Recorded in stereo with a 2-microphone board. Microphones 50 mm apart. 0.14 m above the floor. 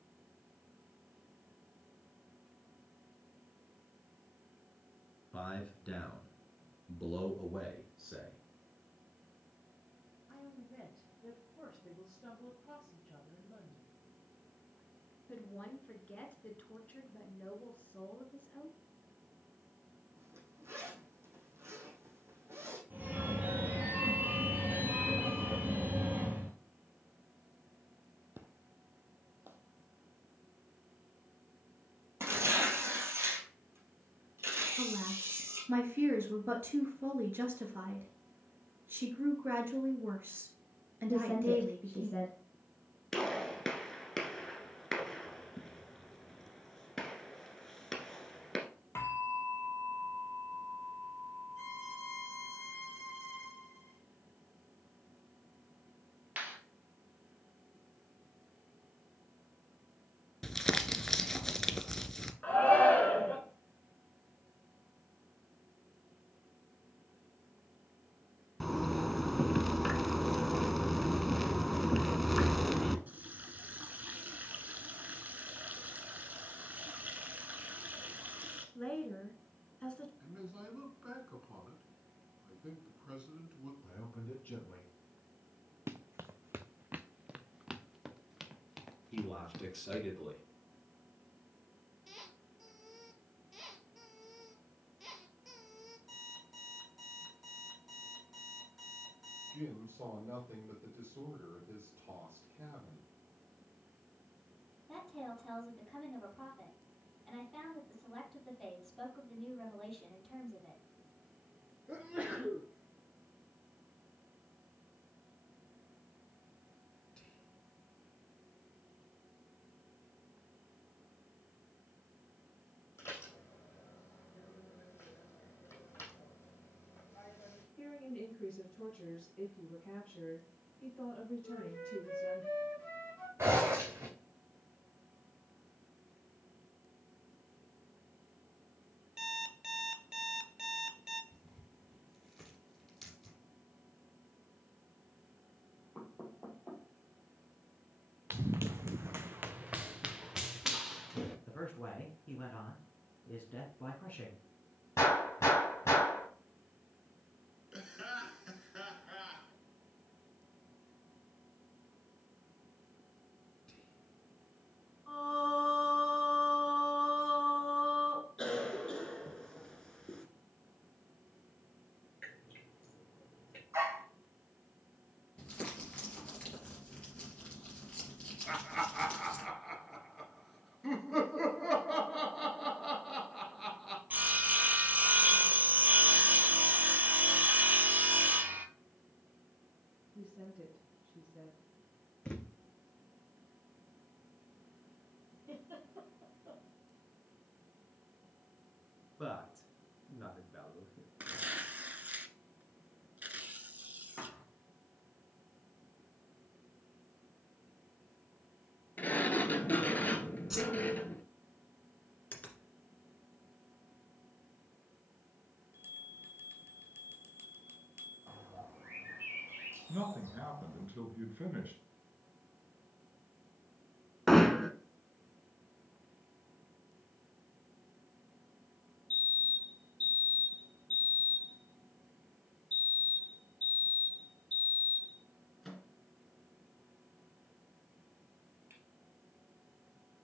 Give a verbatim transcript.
Five down. Blow away, say. I only meant that of course they will stumble across each other in London. Could one forget the tortured but noble soul of this oath? Alas, my fears were but too fully justified. She grew gradually worse, and I daily became... she said. Later, as the... And as I look back upon it, I think the president would... I opened it gently. He laughed excitedly. Jim saw nothing but the disorder of his tossed cabin. That tale tells of the coming of a prophet, and I found that the select of the faith spoke of the new revelation in terms of it. Fearing an increase of tortures if he were captured, he thought of returning to his own. The first way, he went on, is death by crushing. He sent it, she said. But, nodded Baloo. Nothing happened until he had finished.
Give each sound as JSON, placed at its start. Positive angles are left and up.
{"t": 5.3, "sound": "a man speaking", "side_deg": 35, "distance_m": 1.3}
{"t": 10.3, "sound": "a woman speaking", "side_deg": 10, "distance_m": 3.0}
{"t": 15.3, "sound": "a woman speaking", "side_deg": 35, "distance_m": 1.4}
{"t": 20.2, "sound": "a zipper", "side_deg": -70, "distance_m": 1.7}
{"t": 22.9, "sound": "a phone ringing", "side_deg": -45, "distance_m": 1.7}
{"t": 28.4, "sound": "an explosion", "side_deg": -55, "distance_m": 0.8}
{"t": 32.2, "sound": "tearing paper", "side_deg": -70, "distance_m": 2.0}
{"t": 34.8, "sound": "a woman speaking", "side_deg": -55, "distance_m": 2.0}
{"t": 41.1, "sound": "a woman speaking", "side_deg": 30, "distance_m": 2.0}
{"t": 43.1, "sound": "a gunshot", "side_deg": 10, "distance_m": 1.2}
{"t": 49.0, "sound": "a bell", "side_deg": 75, "distance_m": 1.3}
{"t": 51.5, "sound": "a violin", "side_deg": 80, "distance_m": 3.0}
{"t": 56.4, "sound": "a clap", "side_deg": -35, "distance_m": 3.0}
{"t": 60.4, "sound": "crumpling", "side_deg": 10, "distance_m": 0.5}
{"t": 62.4, "sound": "a shout", "side_deg": 35, "distance_m": 1.8}
{"t": 68.6, "sound": "a zipper", "side_deg": 0, "distance_m": 0.5}
{"t": 73.1, "sound": "a running tap", "side_deg": -40, "distance_m": 0.9}
{"t": 78.8, "sound": "a woman speaking", "side_deg": 25, "distance_m": 1.3}
{"t": 80.2, "sound": "a man speaking", "side_deg": -25, "distance_m": 1.8}
{"t": 83.8, "sound": "a man speaking", "side_deg": 30, "distance_m": 4.0}
{"t": 85.9, "sound": "running footsteps", "side_deg": -70, "distance_m": 0.5}
{"t": 89.1, "sound": "a man speaking", "side_deg": 0, "distance_m": 2.5}
{"t": 92.1, "sound": "a squeak", "side_deg": -5, "distance_m": 1.0}
{"t": 96.1, "sound": "an alarm clock", "side_deg": 0, "distance_m": 3.5}
{"t": 99.5, "sound": "a man speaking", "side_deg": -60, "distance_m": 3.0}
{"t": 104.9, "sound": "a woman speaking", "side_deg": 5, "distance_m": 4.5}
{"t": 111.9, "sound": "a sneeze", "side_deg": -25, "distance_m": 1.4}
{"t": 117.2, "sound": "whispering", "side_deg": 20, "distance_m": 1.6}
{"t": 123.0, "sound": "dishes clattering", "side_deg": 70, "distance_m": 4.0}
{"t": 127.8, "sound": "a woman speaking", "side_deg": 25, "distance_m": 3.0}
{"t": 131.4, "sound": "a flute", "side_deg": 20, "distance_m": 3.5}
{"t": 133.4, "sound": "a zipper", "side_deg": -80, "distance_m": 3.5}
{"t": 139.2, "sound": "an alarm clock", "side_deg": -15, "distance_m": 0.8}
{"t": 141.3, "sound": "tearing paper", "side_deg": 5, "distance_m": 4.5}
{"t": 145.9, "sound": "knocking", "side_deg": 15, "distance_m": 2.0}
{"t": 148.3, "sound": "running footsteps", "side_deg": -65, "distance_m": 0.7}
{"t": 151.5, "sound": "a man speaking", "side_deg": 35, "distance_m": 1.6}
{"t": 155.0, "sound": "a gunshot", "side_deg": 90, "distance_m": 3.0}
{"t": 157.7, "sound": "laughter", "side_deg": -15, "distance_m": 1.6}
{"t": 163.7, "sound": "whispering", "side_deg": 15, "distance_m": 1.2}
{"t": 165.1, "sound": "singing", "side_deg": 0, "distance_m": 4.5}
{"t": 168.4, "sound": "a cough", "side_deg": 15, "distance_m": 1.6}
{"t": 172.2, "sound": "dripping", "side_deg": 30, "distance_m": 3.5}
{"t": 173.7, "sound": "a dog barking", "side_deg": -80, "distance_m": 1.6}
{"t": 175.4, "sound": "crumpling", "side_deg": 25, "distance_m": 3.0}
{"t": 178.5, "sound": "laughter", "side_deg": 5, "distance_m": 2.0}
{"t": 184.1, "sound": "sawing", "side_deg": -40, "distance_m": 0.6}
{"t": 190.2, "sound": "a woman speaking", "side_deg": -20, "distance_m": 1.9}
{"t": 192.2, "sound": "a thud", "side_deg": 25, "distance_m": 1.1}
{"t": 195.5, "sound": "a giggle", "side_deg": -60, "distance_m": 2.5}
{"t": 199.2, "sound": "a man speaking", "side_deg": 5, "distance_m": 1.7}
{"t": 201.2, "sound": "tearing paper", "side_deg": -40, "distance_m": 0.5}
{"t": 204.2, "sound": "a thud", "side_deg": 0, "distance_m": 3.0}
{"t": 209.0, "sound": "a sliding door", "side_deg": 40, "distance_m": 0.6}
{"t": 210.5, "sound": "a whoosh", "side_deg": -10, "distance_m": 0.8}
{"t": 212.3, "sound": "a finger snap", "side_deg": 35, "distance_m": 1.8}
{"t": 215.7, "sound": "a bell", "side_deg": -65, "distance_m": 0.9}
{"t": 218.3, "sound": "a bird", "side_deg": -60, "distance_m": 1.7}
{"t": 219.9, "sound": "a man speaking", "side_deg": -45, "distance_m": 2.0}
{"t": 224.3, "sound": "hammering", "side_deg": 10, "distance_m": 0.6}
{"t": 229.1, "sound": "a fire alarm", "side_deg": 30, "distance_m": 3.0}
{"t": 235.6, "sound": "a microwave", "side_deg": 5, "distance_m": 1.7}
{"t": 238.7, "sound": "a camera shutter", "side_deg": -60, "distance_m": 2.5}